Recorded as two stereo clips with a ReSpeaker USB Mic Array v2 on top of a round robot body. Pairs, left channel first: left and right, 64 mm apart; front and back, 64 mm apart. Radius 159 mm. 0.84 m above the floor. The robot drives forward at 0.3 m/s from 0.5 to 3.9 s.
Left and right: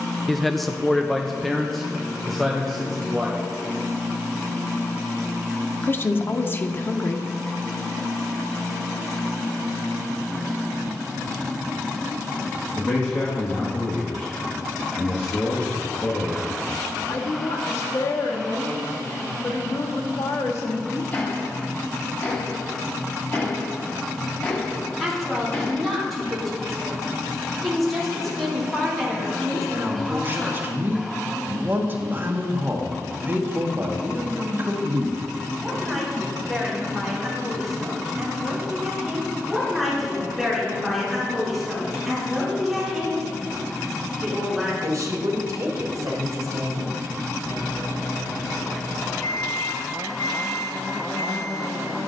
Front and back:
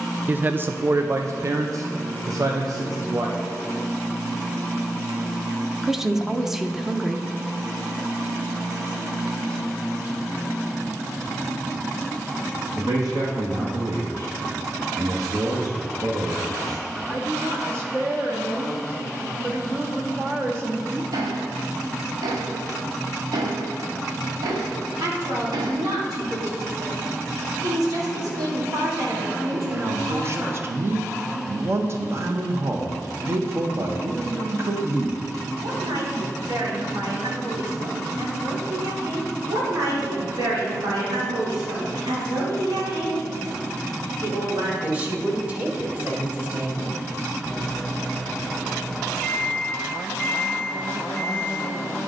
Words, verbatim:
He's had supported by his parents, decided to sit with his wife. Christians always feed the hungry. They certainly not believers, and the still totally. I do not despair in you, but it will require some duty. After all, I'm not too good to be. He's just as good and far better than anything else. How shocked you? One Lyman Hall, paid for by William Cody. What night is a very quiet, unholy stone? What night is a very quiet, unholy stone? Has nobody yet paid? The old library, she wouldn't take it, said Missus Daniel.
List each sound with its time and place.
0.3 s a man speaking: 175° left, 0.5 m; by 3.4 s straight behind, 1.2 m
5.8 s a woman speaking: 100° left, 0.8 m
12.8 s a man speaking: 150° left, 1.5 m
17.1 s a woman speaking: 130° left, 1.5 m
21.1 s ticking: 155° left, 0.7 m
25.0 s a woman speaking: straight behind, 2.5 m
29.5 s a man speaking: 145° right, 1.2 m
35.6 s a woman speaking: straight behind, 2.5 m
39.5 s a woman speaking: straight behind, 3 m
44.8 s a woman speaking: 115° right, 1.9 m
47.4 s a microwave: 95° left, 2.0 m